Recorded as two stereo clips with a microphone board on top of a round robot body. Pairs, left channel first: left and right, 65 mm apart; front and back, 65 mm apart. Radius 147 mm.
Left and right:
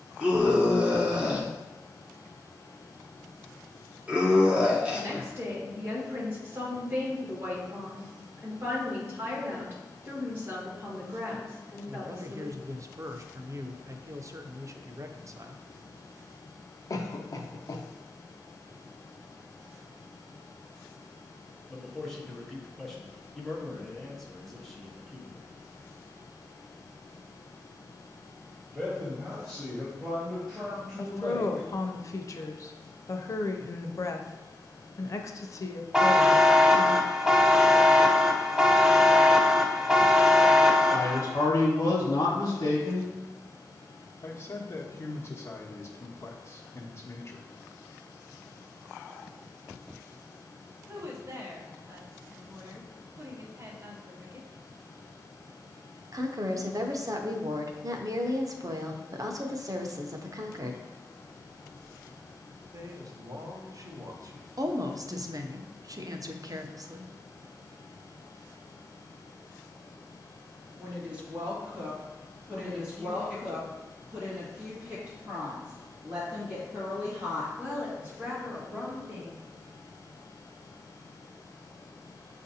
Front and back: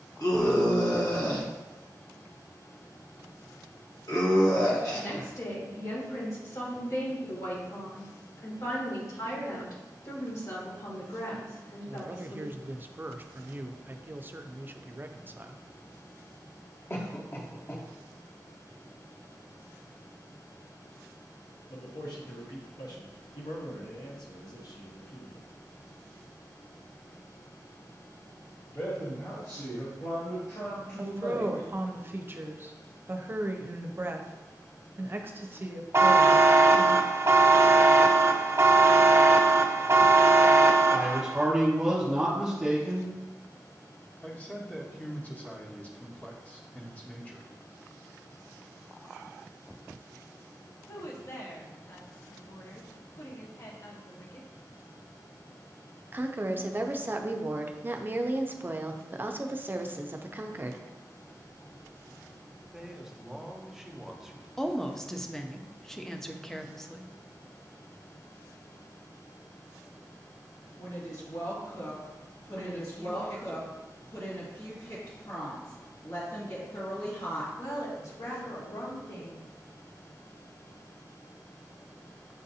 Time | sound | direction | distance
0.2 | a scream | 20° right | 1.5 m
4.9 | a woman speaking | 30° right | 2.0 m
11.9 | a man speaking | 125° right | 0.5 m
16.9 | a cough | 55° left | 0.8 m
21.7 | a man speaking | 5° left | 1.2 m
28.7 | a man speaking | 5° right | 2.5 m
31.0 | a woman speaking | 125° left | 0.5 m
35.9 | a buzzer | 165° right | 0.6 m
40.9 | a man speaking | 110° left | 1.0 m
44.2 | a man speaking | 55° left | 1.0 m
50.9 | a woman speaking | 40° right | 1.1 m
56.1 | a woman speaking | 120° right | 0.6 m
62.7 | a man speaking | 100° right | 0.8 m
64.6 | a woman speaking | 85° right | 0.7 m
70.8 | a woman speaking | 20° right | 2 m
72.5 | a woman speaking | 20° right | 1.8 m
77.6 | a woman speaking | 25° right | 2 m